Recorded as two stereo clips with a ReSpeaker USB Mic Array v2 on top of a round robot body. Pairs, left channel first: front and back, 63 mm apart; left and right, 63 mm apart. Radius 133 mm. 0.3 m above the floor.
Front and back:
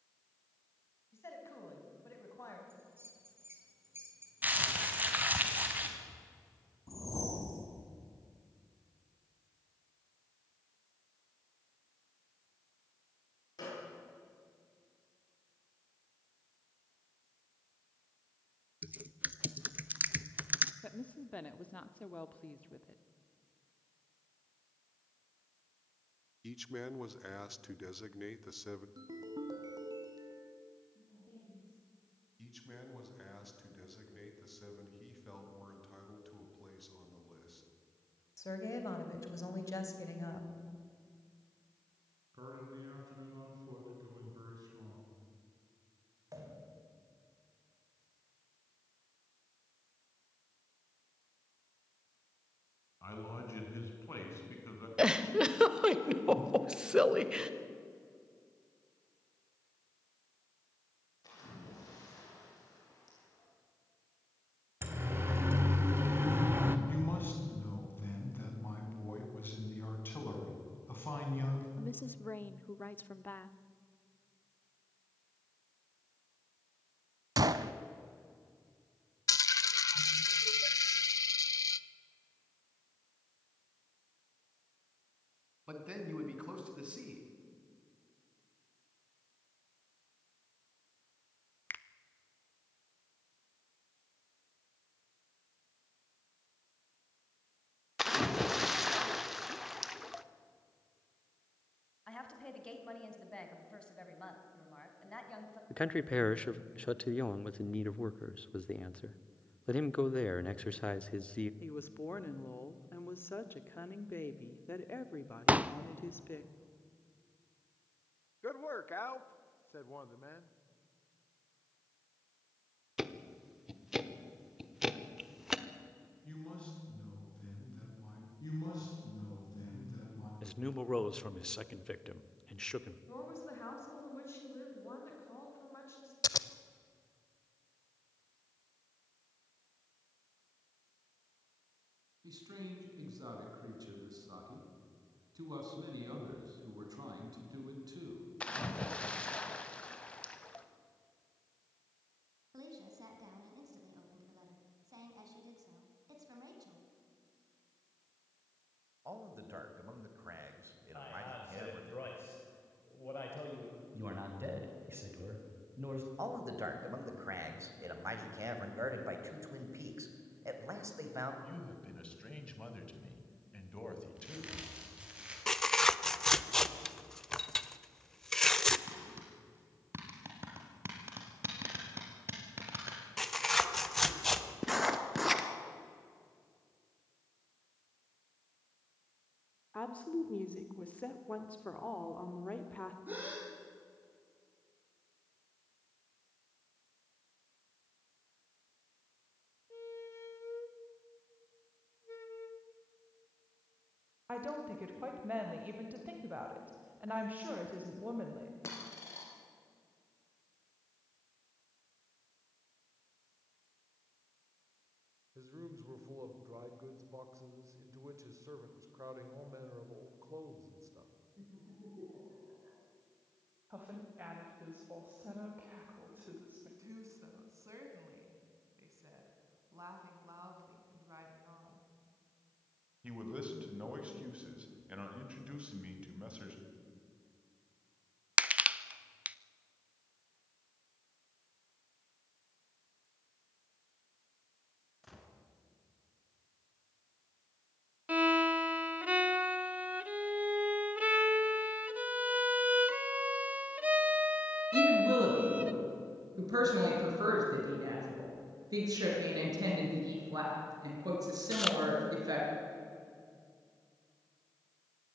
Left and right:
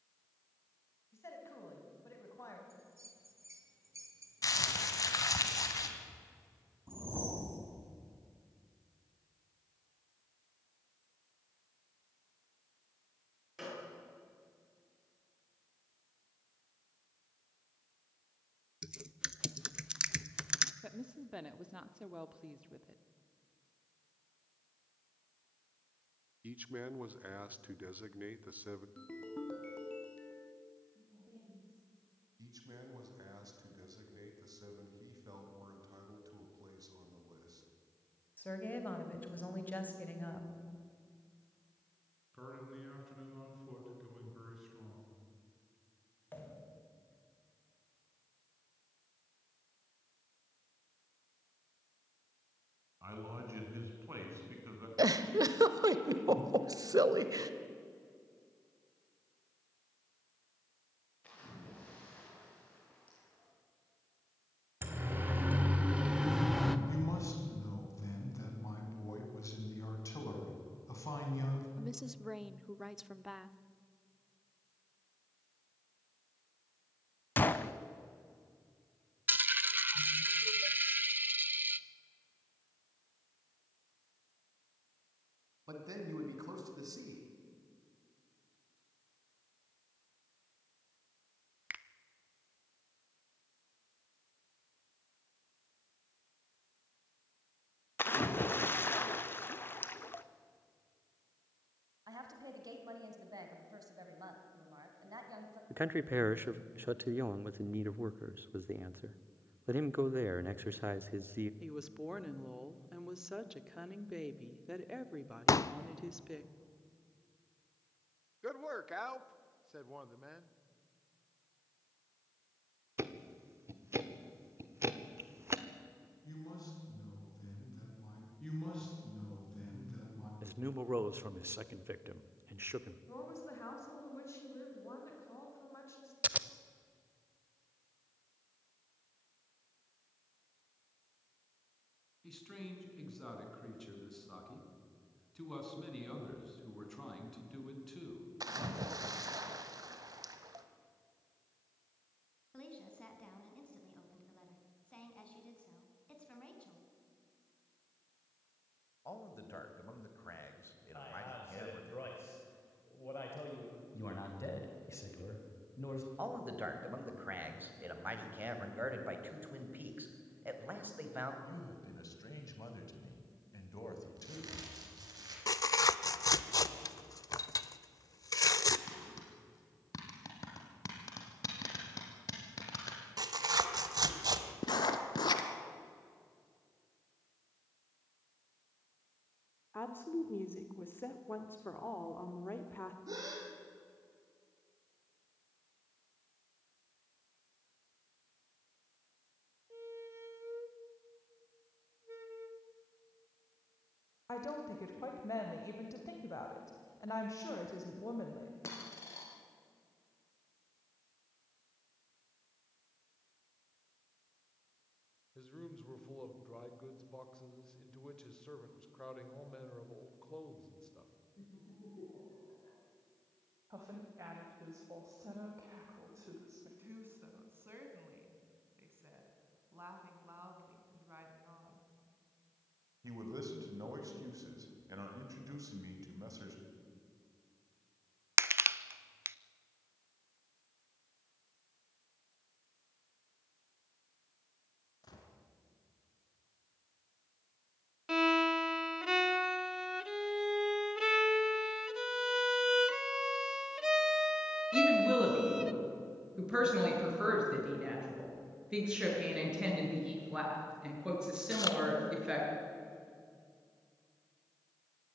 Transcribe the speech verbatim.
You said it coolly, but it required But Missus Bennet was not so well pleased with it. Each man was asked to designate the seven. Each man was asked to designate the seven he felt were entitled to a place on the list. Sergei Ivanovich was only just getting up. Starting the afternoon on foot, going very strong. I lodge in his place because I... I know, silly. You must know, then, that my boy was in the artillery. A fine young... Missus Vrain, who writes from Bath. But then you would be close to the sea. I have to pay the gate money into the bank on the first of every month, he remarked, and that young... The country parish of Châtillon was in need of workers, was the answer. Let him go there and exercise his zeal. He was born in Lowell, and was such a cunning baby that everybody wanted his pick. Good work, Alp, said one of the men. You must know then that my... You must know then that my... As Numa rose from his second victim and shook him. Nor was the household in which she lived one that called for much... A strange, exotic creature, this Saki. To us many others who were trying to do it too. Alicia sat down and instantly opened the letter, saying as she did so, "It's from Rachel." All in the dark among the crags, in a mighty cavern. Royce, what I tell you... You are not dead, Isidore, nor is... All in the dark among the crags, in a mighty cavern guarded by two twin peaks, at last they found... You have been a strange mother to me, and Dorothy too. Absolute music was set once for all on the right path. I don't think it quite manly even to think about it, and I'm sure it isn't womanly. His rooms were full of dry goods boxes, into which his servant was crowding all manner of old clothes and stuff. Puffin added his falsetto cackle to this. Do so, certainly, they said, laughing loudly and riding on. He would listen to no excuses, and on introducing me to Messrs. Even Willoughby, who personally prefers the D-natural, thinks Chopin intended the E-flat, and quotes a similar effect.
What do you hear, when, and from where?
1.1 s a man speaking: 45° left, 4 m
2.7 s a bell: 130° right, 2.5 m
4.4 s crumpling: 115° left, 2.5 m
6.9 s a whoosh: 35° right, 5.5 m
13.6 s a gunshot: 5° right, 9.5 m
18.8 s typing on a keyboard: 150° right, 0.9 m
20.8 s a woman speaking: 35° right, 1.0 m
26.4 s a man speaking: 100° right, 1.1 m
29.0 s a ringtone: 165° left, 1.6 m
30.9 s a woman speaking: 40° right, 9.5 m
32.4 s a man speaking: 90° right, 4 m
38.4 s a woman speaking: 30° left, 3.5 m
42.3 s a man speaking: 175° right, 6.5 m
46.3 s a pop: 150° left, 3.5 m
53.0 s a man speaking: 45° right, 4.5 m
55.0 s a giggle: 105° right, 1.2 m
61.2 s a splash: 20° left, 8 m
64.8 s a siren: 135° right, 3 m; by 66.8 s 175° left, 1.9 m
66.9 s a man speaking: 55° left, 5 m
71.8 s a woman speaking: 15° right, 1.0 m
77.4 s a gunshot: 155° left, 0.6 m
79.3 s a dropped coin: 30° right, 0.6 m
85.7 s a man speaking: 110° right, 4 m
91.7 s a finger snap: 40° right, 0.9 m
98.0 s a splash: 95° left, 1.2 m
102.1 s a woman speaking: 75° right, 3.5 m
105.7 s a man speaking: 60° right, 1.0 m
111.6 s a woman speaking: 15° right, 1.3 m
115.5 s a pop: 115° left, 0.5 m
118.4 s a man speaking: 15° right, 1.0 m
123.0 s ticking: 100° right, 1.3 m
126.2 s a man speaking: 70° left, 6.5 m
128.4 s a man speaking: 10° left, 5.5 m
130.4 s a man speaking: 75° right, 1.2 m
133.1 s a woman speaking: 45° left, 5 m
136.2 s scissors: 25° right, 0.7 m
142.2 s a man speaking: 175° left, 4.5 m
148.4 s a splash: 70° right, 1.6 m
152.5 s a woman speaking: 160° left, 4 m
159.1 s a man speaking: 135° left, 2.5 m
160.9 s a man speaking: 45° left, 3 m
163.9 s a man speaking: 130° left, 2.5 m
166.2 s a man speaking: 145° right, 3 m
171.4 s a man speaking: 70° left, 3 m
174.2 s a crack: 105° right, 4 m
175.5 s tearing paper: 80° left, 1.0 m
178.9 s tapping: 125° left, 3 m
183.2 s tearing paper: 85° right, 1.3 m
184.6 s writing: 90° left, 1.3 m
189.7 s a woman speaking: 55° left, 1.4 m
193.1 s a gasp: 120° right, 4 m
199.7 s a squeak: 45° right, 1.2 m
204.3 s a woman speaking: 115° left, 2.0 m
208.6 s a dropped coin: 45° left, 3.5 m
215.3 s a man speaking: 165° left, 2 m
221.4 s laughter: 125° left, 8.5 m
223.7 s a woman speaking: 125° right, 3 m
226.8 s a woman speaking: 145° right, 4 m
233.0 s a man speaking: 110° right, 3.5 m
238.4 s crushing: 120° right, 0.7 m
245.0 s a gunshot: 90° left, 3.5 m
248.1 s a violin: 160° right, 1.0 m
254.7 s a woman speaking: 165° right, 7 m
261.5 s chewing: 85° left, 1.3 m